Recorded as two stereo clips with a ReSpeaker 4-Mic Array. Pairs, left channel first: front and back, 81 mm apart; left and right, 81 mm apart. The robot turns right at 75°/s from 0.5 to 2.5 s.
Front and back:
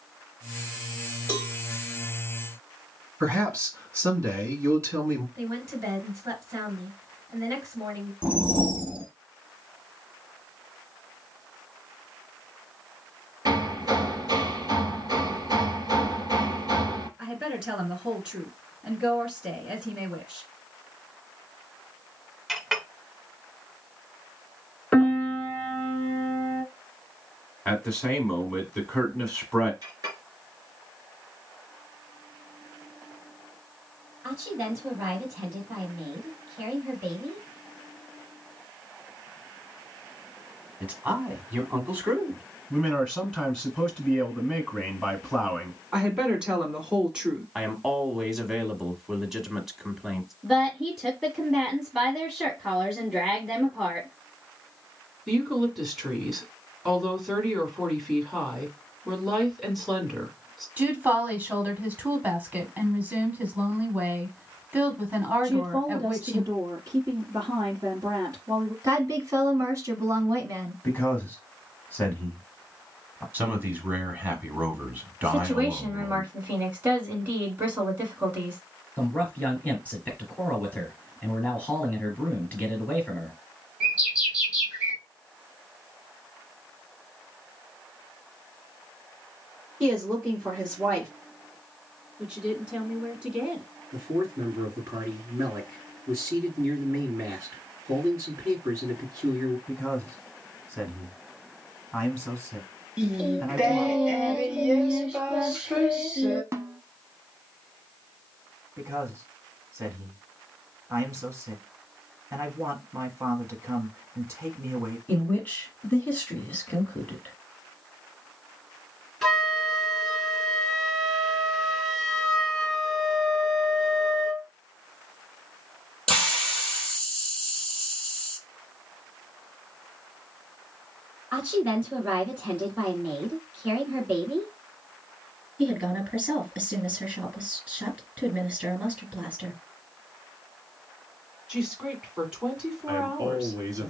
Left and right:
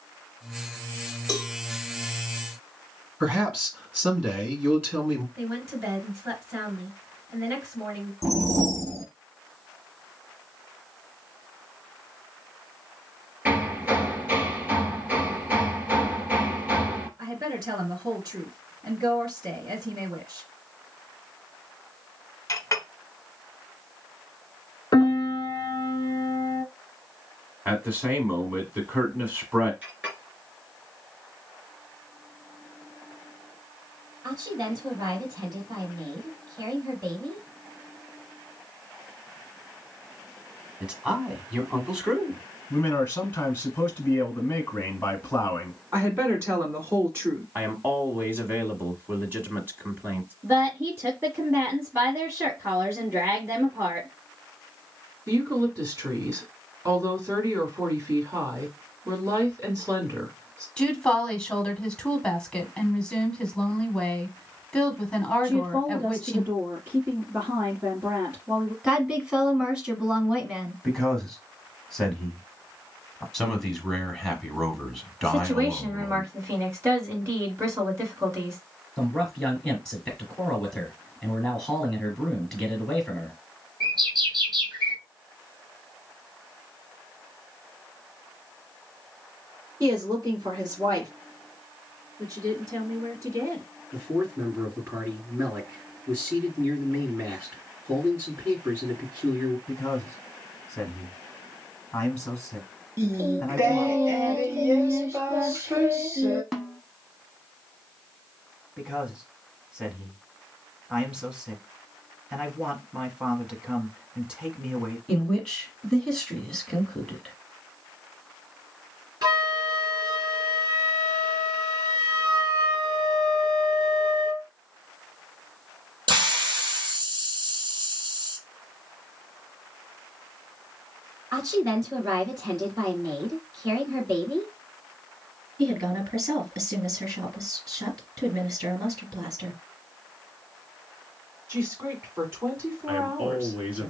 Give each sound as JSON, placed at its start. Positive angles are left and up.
{"t": 1.3, "sound": "a cowbell", "azimuth_deg": 130, "distance_m": 2.5}
{"t": 3.2, "sound": "a man speaking", "azimuth_deg": -145, "distance_m": 2.0}
{"t": 5.3, "sound": "a woman speaking", "azimuth_deg": -135, "distance_m": 2.5}
{"t": 8.2, "sound": "a whoosh", "azimuth_deg": -110, "distance_m": 0.9}
{"t": 13.4, "sound": "hammering", "azimuth_deg": -150, "distance_m": 2.0}
{"t": 17.2, "sound": "a woman speaking", "azimuth_deg": -105, "distance_m": 1.9}
{"t": 22.5, "sound": "a clink", "azimuth_deg": 95, "distance_m": 0.9}
{"t": 24.9, "sound": "a piano", "azimuth_deg": 70, "distance_m": 0.6}
{"t": 27.6, "sound": "a man speaking", "azimuth_deg": -60, "distance_m": 1.5}
{"t": 29.8, "sound": "a clink", "azimuth_deg": -155, "distance_m": 1.8}
{"t": 34.2, "sound": "a woman speaking", "azimuth_deg": -130, "distance_m": 2.5}
{"t": 40.8, "sound": "a man speaking", "azimuth_deg": -150, "distance_m": 1.1}
{"t": 42.7, "sound": "a man speaking", "azimuth_deg": 65, "distance_m": 1.0}
{"t": 45.9, "sound": "a woman speaking", "azimuth_deg": -110, "distance_m": 1.7}
{"t": 47.5, "sound": "a man speaking", "azimuth_deg": -100, "distance_m": 1.1}
{"t": 50.4, "sound": "a woman speaking", "azimuth_deg": -95, "distance_m": 1.4}
{"t": 55.3, "sound": "a woman speaking", "azimuth_deg": -90, "distance_m": 2.0}
{"t": 60.8, "sound": "a woman speaking", "azimuth_deg": 150, "distance_m": 1.0}
{"t": 65.4, "sound": "a woman speaking", "azimuth_deg": -135, "distance_m": 2.0}
{"t": 68.8, "sound": "a woman speaking", "azimuth_deg": -160, "distance_m": 1.4}
{"t": 70.8, "sound": "a man speaking", "azimuth_deg": 15, "distance_m": 1.1}
{"t": 73.3, "sound": "a man speaking", "azimuth_deg": 170, "distance_m": 1.1}
{"t": 75.2, "sound": "a woman speaking", "azimuth_deg": -125, "distance_m": 1.7}
{"t": 79.0, "sound": "a man speaking", "azimuth_deg": 20, "distance_m": 1.6}
{"t": 83.8, "sound": "a bird", "azimuth_deg": -105, "distance_m": 1.8}
{"t": 89.8, "sound": "a woman speaking", "azimuth_deg": -115, "distance_m": 2.0}
{"t": 92.2, "sound": "a woman speaking", "azimuth_deg": -105, "distance_m": 1.6}
{"t": 93.9, "sound": "a man speaking", "azimuth_deg": -145, "distance_m": 2.5}
{"t": 99.7, "sound": "a man speaking", "azimuth_deg": 55, "distance_m": 1.0}
{"t": 103.0, "sound": "singing", "azimuth_deg": -110, "distance_m": 0.8}
{"t": 106.5, "sound": "a snare drum", "azimuth_deg": -175, "distance_m": 0.6}
{"t": 108.8, "sound": "a man speaking", "azimuth_deg": -160, "distance_m": 1.2}
{"t": 115.1, "sound": "a woman speaking", "azimuth_deg": 20, "distance_m": 1.3}
{"t": 119.2, "sound": "a flute", "azimuth_deg": -90, "distance_m": 1.6}
{"t": 126.1, "sound": "a hiss", "azimuth_deg": -85, "distance_m": 1.1}
{"t": 131.3, "sound": "a woman speaking", "azimuth_deg": -115, "distance_m": 2.5}
{"t": 135.6, "sound": "a woman speaking", "azimuth_deg": -115, "distance_m": 3.0}
{"t": 141.5, "sound": "a woman speaking", "azimuth_deg": -105, "distance_m": 1.9}
{"t": 142.9, "sound": "a man speaking", "azimuth_deg": -145, "distance_m": 2.5}